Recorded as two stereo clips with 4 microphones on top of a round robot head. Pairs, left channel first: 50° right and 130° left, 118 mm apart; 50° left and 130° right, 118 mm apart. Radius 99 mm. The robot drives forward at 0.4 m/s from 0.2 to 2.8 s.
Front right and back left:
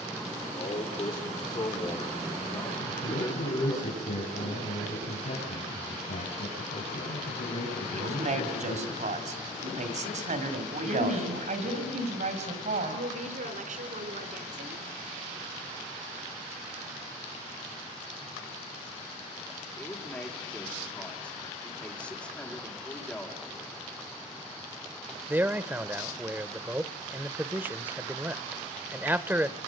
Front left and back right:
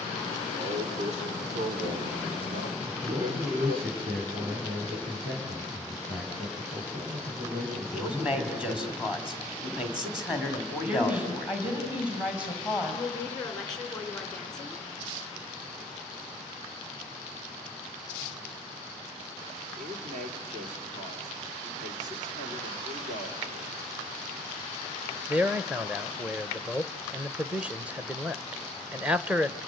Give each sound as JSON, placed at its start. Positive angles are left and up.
{"t": 0.6, "sound": "a man speaking", "azimuth_deg": -95, "distance_m": 2.5}
{"t": 2.8, "sound": "a man speaking", "azimuth_deg": -60, "distance_m": 4.5}
{"t": 7.9, "sound": "a man speaking", "azimuth_deg": 145, "distance_m": 3.5}
{"t": 10.8, "sound": "a woman speaking", "azimuth_deg": 150, "distance_m": 5.0}
{"t": 12.9, "sound": "a woman speaking", "azimuth_deg": 135, "distance_m": 3.0}
{"t": 19.8, "sound": "a man speaking", "azimuth_deg": -130, "distance_m": 3.5}
{"t": 25.3, "sound": "a man speaking", "azimuth_deg": 170, "distance_m": 0.9}